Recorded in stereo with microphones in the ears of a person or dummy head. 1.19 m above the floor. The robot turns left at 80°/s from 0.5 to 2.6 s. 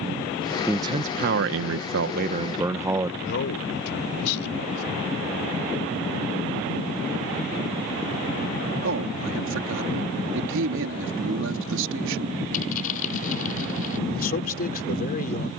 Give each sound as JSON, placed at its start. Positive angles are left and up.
{"t": 0.7, "sound": "a man speaking", "azimuth_deg": 0}
{"t": 3.2, "sound": "a man speaking", "side_deg": 65}
{"t": 8.8, "sound": "a man speaking", "side_deg": -70}
{"t": 12.5, "sound": "a dropped coin", "side_deg": 50}
{"t": 14.1, "sound": "a man speaking", "side_deg": 40}